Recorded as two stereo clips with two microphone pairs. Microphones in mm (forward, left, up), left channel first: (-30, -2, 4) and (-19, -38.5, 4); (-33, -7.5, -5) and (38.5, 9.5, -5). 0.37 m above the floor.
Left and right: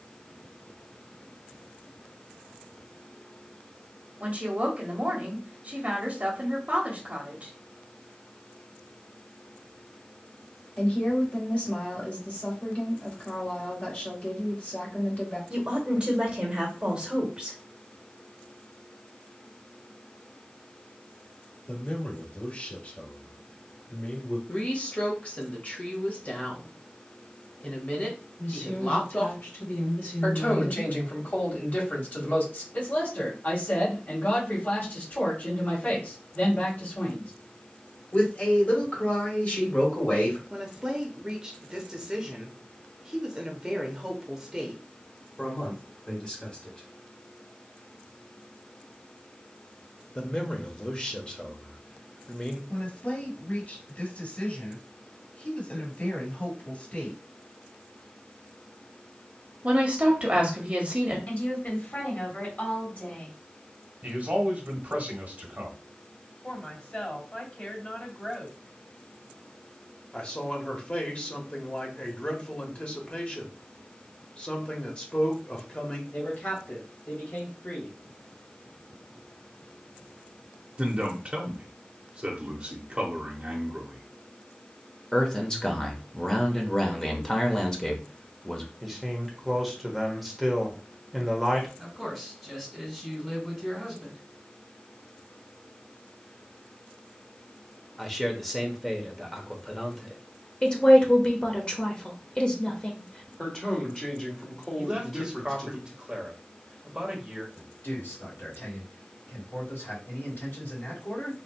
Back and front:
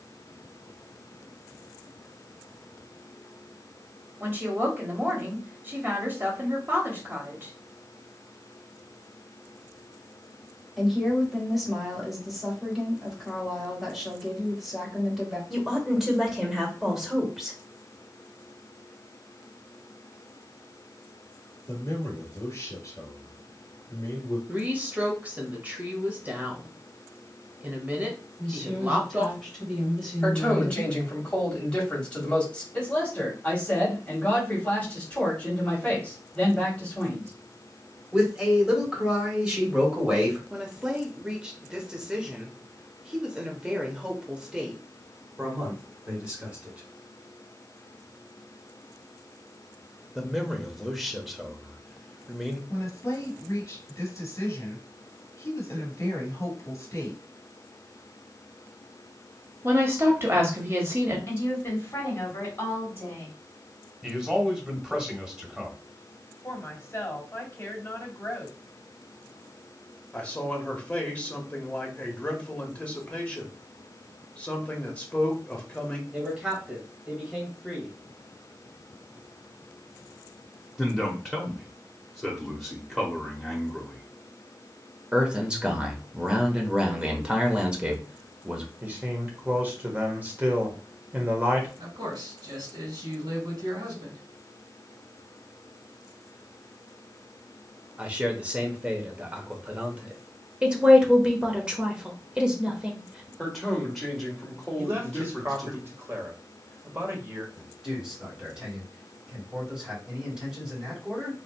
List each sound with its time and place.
4.2 s a woman speaking: 40° right, 1.3 m
10.8 s a woman speaking: 100° left, 1.9 m
15.5 s a woman speaking: 65° right, 1.5 m
21.7 s a man speaking: 155° left, 2.5 m
24.5 s a woman speaking: 75° left, 1.3 m
28.4 s a woman speaking: 105° left, 2.5 m
30.2 s a man speaking: 120° left, 2.5 m
32.7 s a man speaking: 125° left, 2 m
38.1 s a man speaking: 85° left, 2 m
40.5 s a woman speaking: 40° right, 0.8 m
45.4 s a man speaking: 70° left, 1.7 m
50.1 s a man speaking: 100° left, 0.9 m
52.7 s a woman speaking: 150° left, 3 m
59.6 s a woman speaking: 30° right, 1.3 m
61.3 s a woman speaking: 140° left, 2.5 m
64.0 s a man speaking: 60° right, 1.7 m
66.4 s a woman speaking: 145° left, 2 m
70.1 s a man speaking: 135° left, 1.1 m
76.1 s a man speaking: 90° left, 1.6 m
80.8 s a man speaking: 80° right, 0.9 m
85.1 s a man speaking: 65° left, 0.9 m
88.8 s a man speaking: 15° left, 1.0 m
91.8 s a man speaking: 20° left, 2.5 m
98.0 s a man speaking: 25° left, 0.8 m
100.6 s a woman speaking: 75° left, 1.0 m
103.4 s a man speaking: 110° left, 1.4 m
104.8 s a man speaking: 15° right, 1.3 m
107.5 s a man speaking: 95° left, 3 m